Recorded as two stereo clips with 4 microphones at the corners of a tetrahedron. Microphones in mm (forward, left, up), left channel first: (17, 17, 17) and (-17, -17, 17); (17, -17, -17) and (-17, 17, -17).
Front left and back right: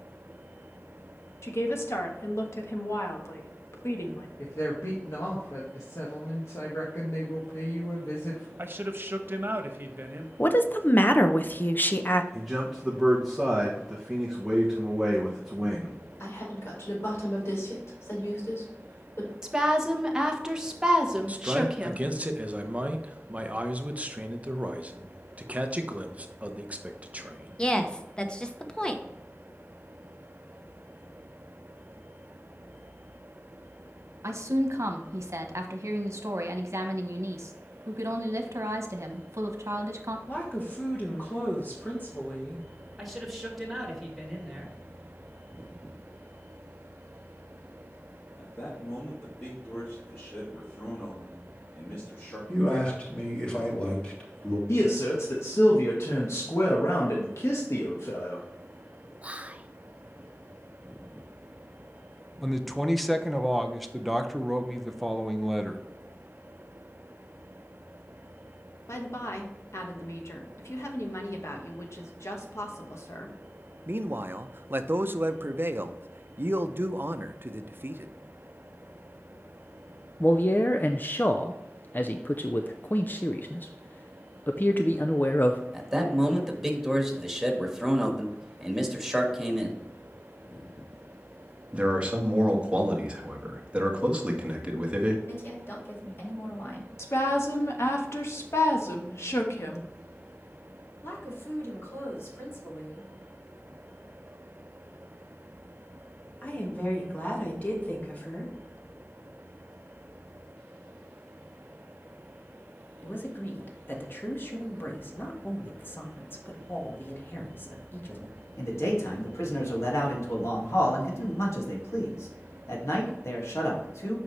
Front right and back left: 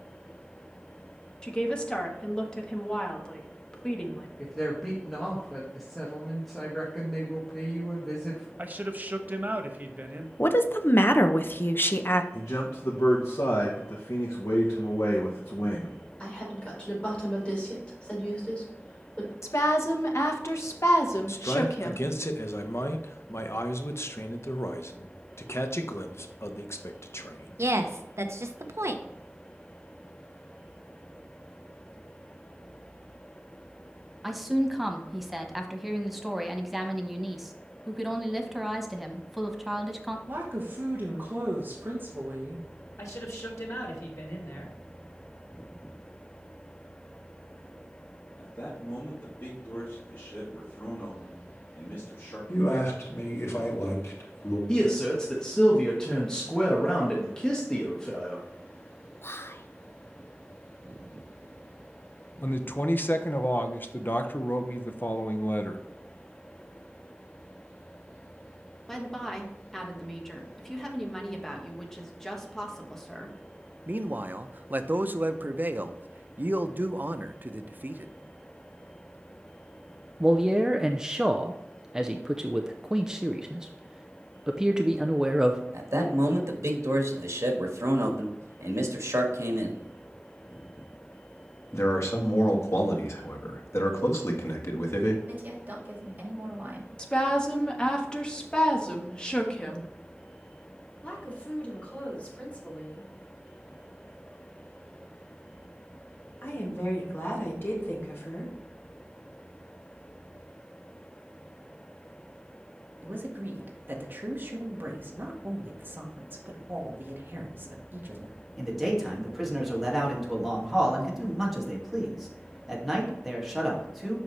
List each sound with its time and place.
1.4 s a woman speaking: 25° left, 1.4 m
4.4 s a woman speaking: 40° left, 1.5 m
8.6 s a man speaking: 175° right, 1.0 m
10.4 s a woman speaking: 5° right, 0.7 m
12.3 s a man speaking: 50° right, 1.3 m
16.2 s a woman speaking: 20° left, 4 m
19.4 s a woman speaking: 60° right, 1.3 m
21.3 s a man speaking: 75° right, 0.8 m
27.6 s a woman speaking: 115° left, 0.9 m
34.2 s a woman speaking: 140° right, 1.1 m
40.3 s a woman speaking: 90° left, 1.3 m
43.0 s a man speaking: 50° right, 2.5 m
48.4 s a man speaking: 5° left, 2 m
52.5 s a man speaking: 20° right, 3 m
54.7 s a man speaking: 30° left, 1.5 m
59.2 s whispering: 75° right, 0.6 m
62.4 s a man speaking: 45° right, 0.7 m
68.9 s a woman speaking: 35° left, 1.4 m
73.9 s a man speaking: 175° right, 0.6 m
80.2 s a man speaking: 60° left, 0.5 m
85.7 s a man speaking: 140° left, 1.5 m
91.7 s a man speaking: 70° right, 1.6 m
95.2 s a woman speaking: 80° left, 2.5 m
97.0 s a woman speaking: 25° left, 1.3 m
101.0 s a woman speaking: 15° left, 3 m
106.4 s a woman speaking: 10° right, 2 m
113.0 s a man speaking: 85° left, 1.5 m
118.6 s a man speaking: 45° left, 2 m